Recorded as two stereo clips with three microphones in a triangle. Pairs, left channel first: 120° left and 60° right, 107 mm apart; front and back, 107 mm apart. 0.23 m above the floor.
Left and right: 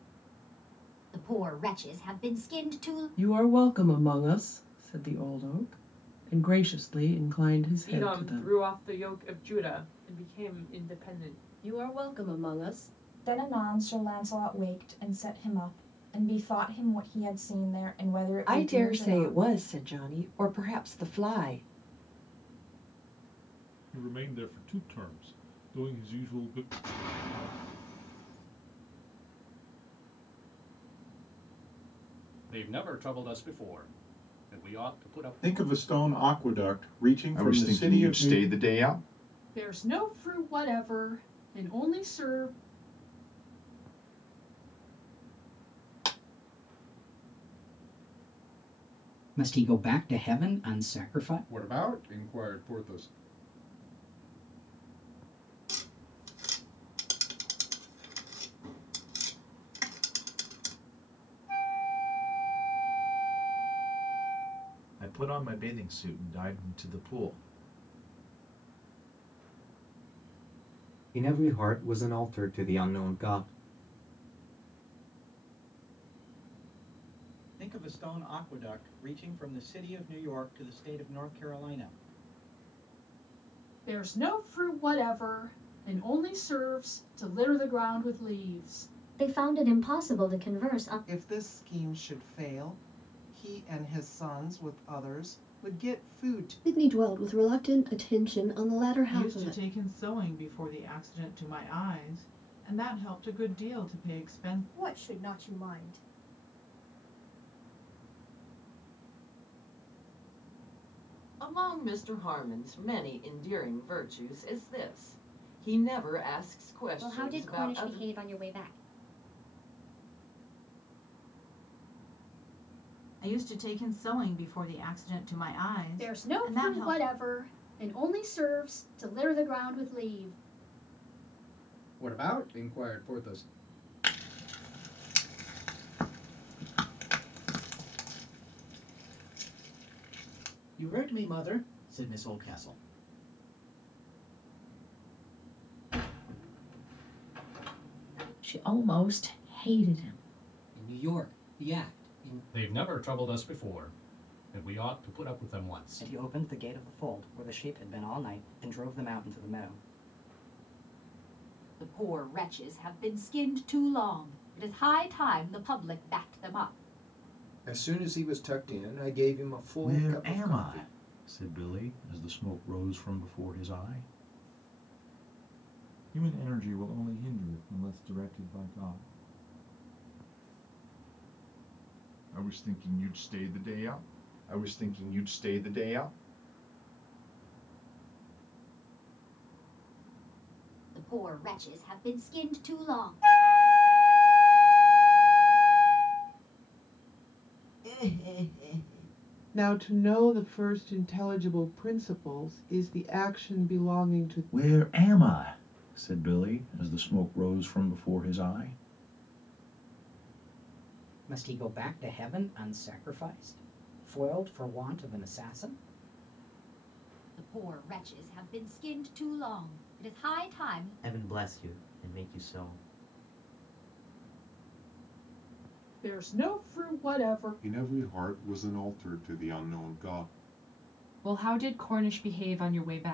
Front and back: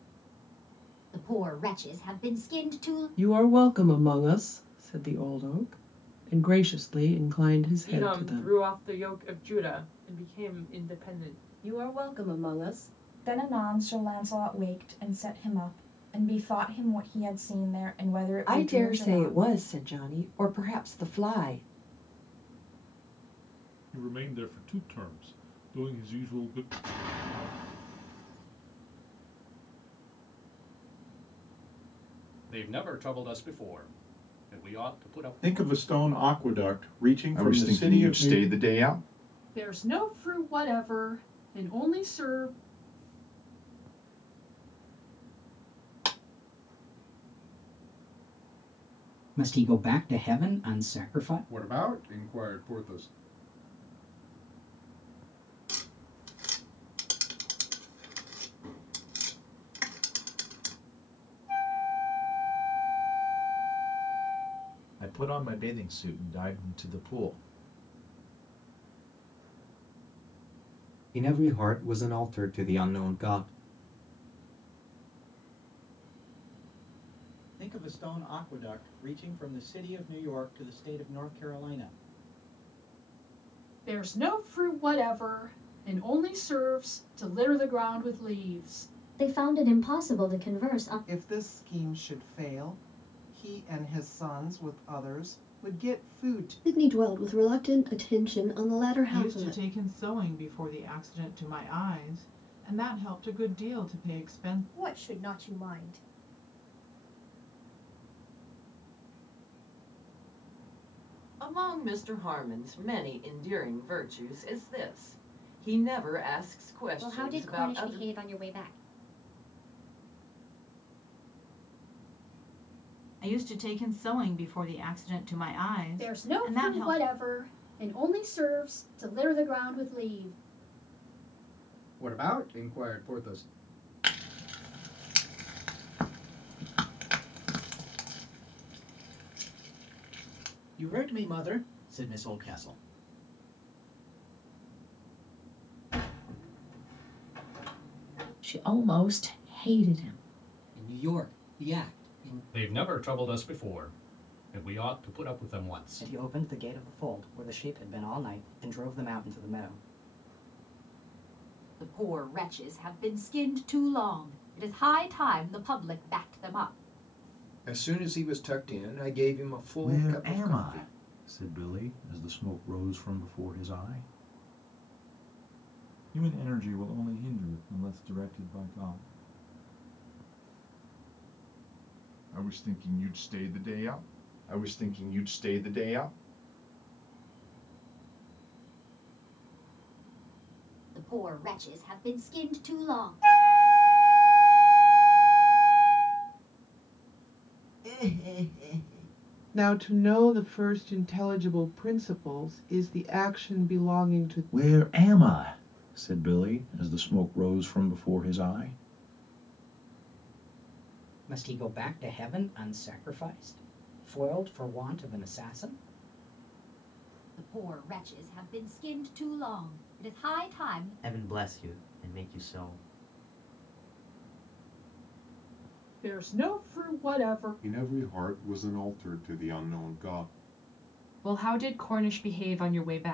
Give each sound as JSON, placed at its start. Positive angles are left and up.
{"t": 1.1, "sound": "a woman speaking", "azimuth_deg": 30, "distance_m": 1.4}
{"t": 3.2, "sound": "a woman speaking", "azimuth_deg": 90, "distance_m": 1.0}
{"t": 7.9, "sound": "a woman speaking", "azimuth_deg": 150, "distance_m": 1.4}
{"t": 11.6, "sound": "a woman speaking", "azimuth_deg": -165, "distance_m": 1.0}
{"t": 13.3, "sound": "a woman speaking", "azimuth_deg": 120, "distance_m": 1.4}
{"t": 18.5, "sound": "a woman speaking", "azimuth_deg": 5, "distance_m": 1.0}
{"t": 23.9, "sound": "a man speaking", "azimuth_deg": -115, "distance_m": 1.7}
{"t": 26.7, "sound": "an explosion", "azimuth_deg": 130, "distance_m": 1.5}
{"t": 32.5, "sound": "a man speaking", "azimuth_deg": -105, "distance_m": 1.0}
{"t": 35.4, "sound": "a man speaking", "azimuth_deg": 140, "distance_m": 1.2}
{"t": 37.4, "sound": "a man speaking", "azimuth_deg": 55, "distance_m": 1.0}
{"t": 39.5, "sound": "a woman speaking", "azimuth_deg": 40, "distance_m": 1.5}
{"t": 46.0, "sound": "a clap", "azimuth_deg": 130, "distance_m": 0.9}
{"t": 49.4, "sound": "a man speaking", "azimuth_deg": -160, "distance_m": 1.6}
{"t": 51.5, "sound": "a man speaking", "azimuth_deg": -135, "distance_m": 1.2}
{"t": 55.7, "sound": "tapping", "azimuth_deg": -115, "distance_m": 0.7}
{"t": 61.5, "sound": "a flute", "azimuth_deg": 80, "distance_m": 1.4}
{"t": 65.0, "sound": "a man speaking", "azimuth_deg": 0, "distance_m": 1.5}
{"t": 71.1, "sound": "a man speaking", "azimuth_deg": 80, "distance_m": 1.7}
{"t": 77.6, "sound": "a man speaking", "azimuth_deg": 20, "distance_m": 1.6}
{"t": 83.9, "sound": "a woman speaking", "azimuth_deg": 75, "distance_m": 1.8}
{"t": 89.2, "sound": "a woman speaking", "azimuth_deg": 20, "distance_m": 1.4}
{"t": 91.1, "sound": "a woman speaking", "azimuth_deg": -160, "distance_m": 1.4}
{"t": 96.7, "sound": "a woman speaking", "azimuth_deg": -125, "distance_m": 1.2}
{"t": 99.1, "sound": "a woman speaking", "azimuth_deg": 155, "distance_m": 1.9}
{"t": 104.8, "sound": "a woman speaking", "azimuth_deg": 65, "distance_m": 1.9}
{"t": 111.4, "sound": "a woman speaking", "azimuth_deg": 135, "distance_m": 1.4}
{"t": 117.0, "sound": "a woman speaking", "azimuth_deg": -120, "distance_m": 1.0}
{"t": 123.2, "sound": "a woman speaking", "azimuth_deg": 75, "distance_m": 1.8}
{"t": 126.0, "sound": "a woman speaking", "azimuth_deg": -170, "distance_m": 1.0}
{"t": 132.0, "sound": "a man speaking", "azimuth_deg": 45, "distance_m": 1.6}
{"t": 134.0, "sound": "tearing paper", "azimuth_deg": 130, "distance_m": 0.6}
{"t": 140.8, "sound": "a man speaking", "azimuth_deg": 140, "distance_m": 1.3}
{"t": 145.9, "sound": "a sliding door", "azimuth_deg": -10, "distance_m": 1.6}
{"t": 148.4, "sound": "a woman speaking", "azimuth_deg": 105, "distance_m": 0.9}
{"t": 150.8, "sound": "a man speaking", "azimuth_deg": 160, "distance_m": 1.8}
{"t": 152.5, "sound": "a man speaking", "azimuth_deg": 75, "distance_m": 1.8}
{"t": 156.0, "sound": "a man speaking", "azimuth_deg": 175, "distance_m": 1.3}
{"t": 161.8, "sound": "a woman speaking", "azimuth_deg": 155, "distance_m": 1.7}
{"t": 167.7, "sound": "a man speaking", "azimuth_deg": -75, "distance_m": 1.1}
{"t": 169.8, "sound": "a man speaking", "azimuth_deg": -140, "distance_m": 1.1}
{"t": 176.1, "sound": "a man speaking", "azimuth_deg": -115, "distance_m": 1.6}
{"t": 182.3, "sound": "a man speaking", "azimuth_deg": -115, "distance_m": 1.4}
{"t": 184.5, "sound": "a man speaking", "azimuth_deg": -65, "distance_m": 1.1}
{"t": 190.9, "sound": "a woman speaking", "azimuth_deg": 150, "distance_m": 1.2}
{"t": 193.2, "sound": "a flute", "azimuth_deg": 70, "distance_m": 0.7}
{"t": 197.8, "sound": "laughter", "azimuth_deg": 150, "distance_m": 1.8}
{"t": 199.5, "sound": "a woman speaking", "azimuth_deg": 85, "distance_m": 1.2}
{"t": 204.5, "sound": "a man speaking", "azimuth_deg": 95, "distance_m": 0.9}
{"t": 211.3, "sound": "a man speaking", "azimuth_deg": -75, "distance_m": 1.0}
{"t": 217.4, "sound": "a woman speaking", "azimuth_deg": 45, "distance_m": 1.2}
{"t": 221.0, "sound": "a man speaking", "azimuth_deg": 65, "distance_m": 1.4}
{"t": 226.0, "sound": "a woman speaking", "azimuth_deg": 130, "distance_m": 1.1}
{"t": 227.6, "sound": "a man speaking", "azimuth_deg": -130, "distance_m": 0.9}
{"t": 231.2, "sound": "a woman speaking", "azimuth_deg": -90, "distance_m": 1.1}